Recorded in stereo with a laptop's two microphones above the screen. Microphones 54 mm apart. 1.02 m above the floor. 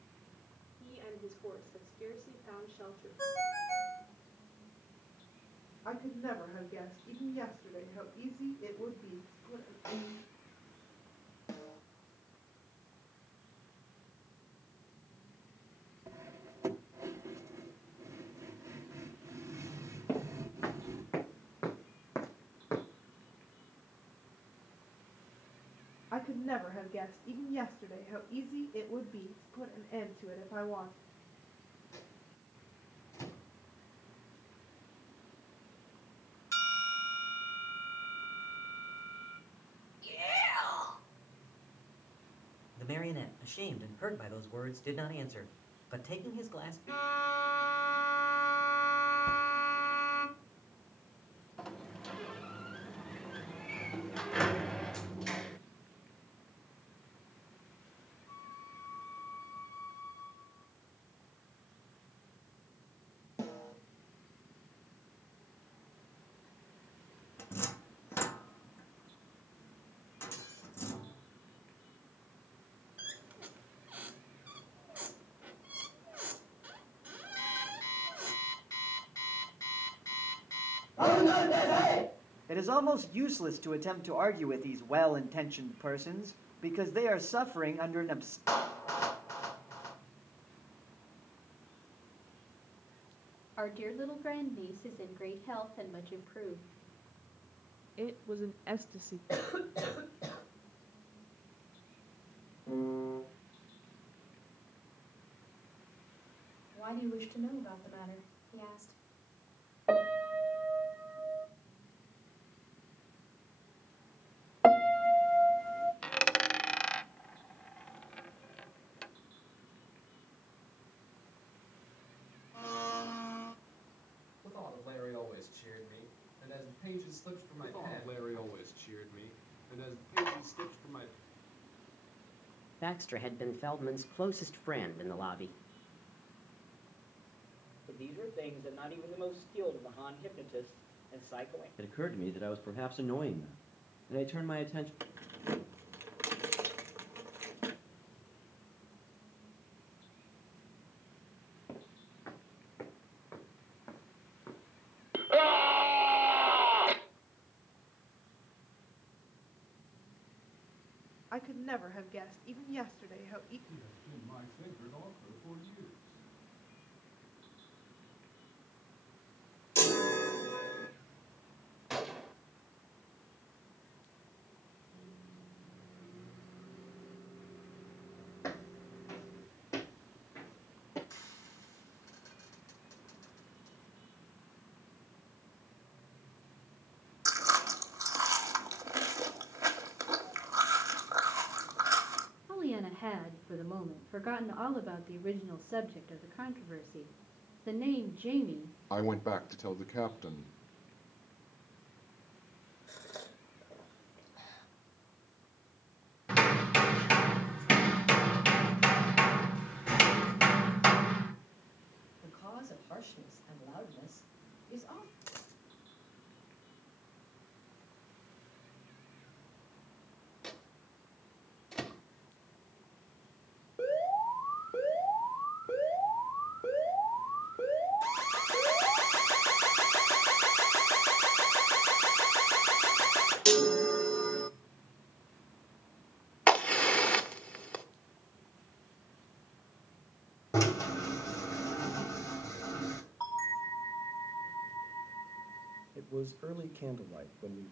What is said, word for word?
He and his horse had scarcely found shelter. I could never have guessed, even yesterday, how easy it would be to put an end. I could never have guessed, even yesterday, how easy it would be to put an end to it if I wanted. The marionette, ashamed and hurt by those words, did not answer, but taking his glass... It is almost useless to attempt to argue with these well-intentioned persons, because they are suffering under an abs- Our dear little grandniece is in great health and much improved. It was an ecstasy. Why do you wish to know about the matter? He asked. The thought of Larry always cheered me, and as pages slipped from my pen... The thought of Larry always cheered me, and as pages slipped from my... Baxter had been Feldman's closest friend in the lobby. But these were things that not even the most skilled of the Han hypnotists and psycho... It occurred to me that I was perhaps annoying them, and I turned my attention... I could never have guessed, even yesterday, how e- He has been my favorite author for years. Had, for the moment, forgotten all about the original subject of the controversy. The name Jamie... I went back to tell the captain. The cause of harshness and loudness is often... It was early candlelight when we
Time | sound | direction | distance
0.8 | a woman speaking | 20° left (ahead or behind) | 3 m
3.2 | a ringtone | 55° left (ahead or behind) | 3.5 m
5.8 | a woman speaking | 80° left | 4.5 m
9.8 | a snare drum | 65° left (ahead or behind) | 4.5 m
11.5 | a snare drum | 75° left (ahead or behind) | 1.8 m
16.1 | cutlery clinking | 65° right (ahead or behind) | 1.0 m
20.1 | footsteps | 80° left | 5.5 m
26.1 | a woman speaking | 40° left (ahead or behind) | 1.5 m
31.9 | a microwave | 70° left (ahead or behind) | 6.5 m
36.5 | a bell | 70° left (ahead or behind) | 4 m
40.0 | a shout | 85° left | 6.5 m
42.8 | a man speaking | 50° left (ahead or behind) | 2.5 m
46.9 | a violin | 70° left (ahead or behind) | 2.5 m
49.3 | a thud | 35° right (ahead or behind) | 1.0 m
51.6 | a sliding door | 10° left (ahead or behind) | 0.6 m
58.3 | a flute | 75° left (ahead or behind) | 3 m
63.4 | a snare drum | 80° left | 4.5 m
67.4 | a cupboard door | 45° left (ahead or behind) | 1.3 m
70.3 | dishes clattering | 85° left | 6.5 m
73.0 | a squeak | 25° right (ahead or behind) | 1.1 m
77.3 | an alarm clock | 90° left | 8.5 m
81.0 | a shout | 65° left (ahead or behind) | 6.5 m
82.5 | a man speaking | 50° right (ahead or behind) | 1.2 m
88.5 | a clap | 60° left (ahead or behind) | 2.5 m
93.6 | a woman speaking | 40° left (ahead or behind) | 1.9 m
98.0 | a woman speaking | 30° right (ahead or behind) | 0.6 m
99.3 | a cough | 85° left | 4 m
102.7 | a piano | 55° left (ahead or behind) | 4.5 m
106.7 | a woman speaking | 60° left (ahead or behind) | 5 m
109.9 | a piano | 15° right (ahead or behind) | 1.2 m
114.6 | a piano | 10° left (ahead or behind) | 0.6 m
116.0 | a dropped coin | 20° left (ahead or behind) | 0.5 m
122.5 | a blender | 45° left (ahead or behind) | 0.8 m
124.4 | a man speaking | 75° left (ahead or behind) | 8 m
127.6 | a man speaking | 45° left (ahead or behind) | 3 m
130.2 | dishes clattering | 40° left (ahead or behind) | 2.5 m
132.8 | a man speaking | 40° left (ahead or behind) | 1.0 m
137.9 | a man speaking | 30° left (ahead or behind) | 3.5 m
141.8 | a man speaking | 35° left (ahead or behind) | 1.0 m
145.0 | keys jangling | 50° right (ahead or behind) | 0.8 m
151.7 | footsteps | 70° left (ahead or behind) | 4.5 m
155.1 | a scream | 40° right (ahead or behind) | 1.3 m
161.3 | a woman speaking | 20° left (ahead or behind) | 1.0 m
163.7 | a man speaking | 80° left | 6.5 m
169.8 | a chime | 50° left (ahead or behind) | 2 m
171.9 | a gunshot | 5° right (ahead or behind) | 1.2 m
174.9 | a microwave | 80° left | 4 m
178.4 | footsteps | 65° left (ahead or behind) | 2.5 m
181.1 | frying | 80° left | 7.5 m
187.2 | chewing | 80° right | 1.4 m
192.5 | a woman speaking | 35° right (ahead or behind) | 1.2 m
198.9 | a man speaking | 80° left | 1.2 m
202.9 | a gasp | 85° left | 3 m
206.3 | hammering | 20° left (ahead or behind) | 2.5 m
212.2 | a woman speaking | 85° left | 6 m
215.2 | a dropped coin | 50° left (ahead or behind) | 2.5 m
220.4 | a microwave | 10° left (ahead or behind) | 1.1 m
223.8 | an alarm | 50° left (ahead or behind) | 2.5 m
228.0 | an alarm | 70° left (ahead or behind) | 3 m
233.4 | a chime | 10° left (ahead or behind) | 0.6 m
236.5 | a crack | 25° left (ahead or behind) | 1.4 m
240.5 | a drill | 75° left (ahead or behind) | 2.5 m
243.2 | a bell | 75° left (ahead or behind) | 1.4 m
245.9 | a man speaking | 45° right (ahead or behind) | 1.4 m